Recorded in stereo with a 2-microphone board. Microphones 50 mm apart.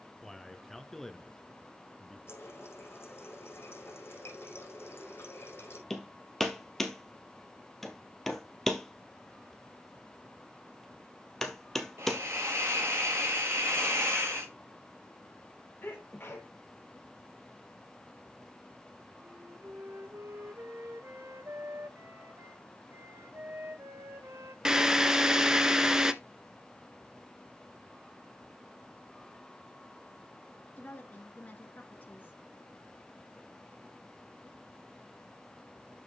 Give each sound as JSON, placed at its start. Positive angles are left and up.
{"t": 0.2, "sound": "a man speaking", "side_deg": 10, "distance_m": 1.3}
{"t": 2.3, "sound": "a running tap", "side_deg": 50, "distance_m": 4.0}
{"t": 5.9, "sound": "hammering", "side_deg": 5, "distance_m": 1.7}
{"t": 12.0, "sound": "a hiss", "side_deg": -55, "distance_m": 2.5}
{"t": 15.8, "sound": "a sneeze", "side_deg": 45, "distance_m": 3.0}
{"t": 19.2, "sound": "a flute", "side_deg": -55, "distance_m": 1.1}
{"t": 24.6, "sound": "a drill", "side_deg": -10, "distance_m": 0.7}
{"t": 30.8, "sound": "a woman speaking", "side_deg": 30, "distance_m": 1.4}